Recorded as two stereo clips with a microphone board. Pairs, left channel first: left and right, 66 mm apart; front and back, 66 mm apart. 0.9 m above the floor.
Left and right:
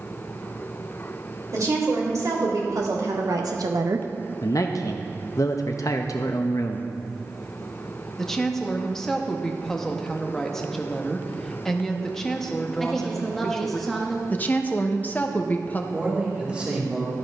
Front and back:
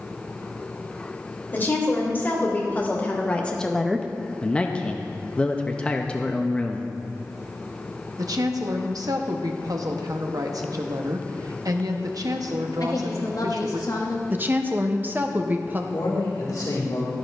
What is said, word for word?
The Chancellor himself would be puzzled how to write such a letter. When night came, Lilith retired to her own room. The Chancellor himself would be puzzled how to write such a letter, and yet the Chancellor draws I think it's the loveliest song. The Chancellor himself would be puzzled. Morally at the same moment.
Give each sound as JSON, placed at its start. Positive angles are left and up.
{"t": 1.5, "sound": "a woman speaking", "azimuth_deg": -60, "distance_m": 3.5}
{"t": 4.4, "sound": "a man speaking", "azimuth_deg": 70, "distance_m": 0.6}
{"t": 8.2, "sound": "a woman speaking", "azimuth_deg": 170, "distance_m": 1.1}
{"t": 12.8, "sound": "a woman speaking", "azimuth_deg": 0, "distance_m": 1.8}
{"t": 14.3, "sound": "a woman speaking", "azimuth_deg": 140, "distance_m": 0.8}
{"t": 15.9, "sound": "a man speaking", "azimuth_deg": -20, "distance_m": 2.0}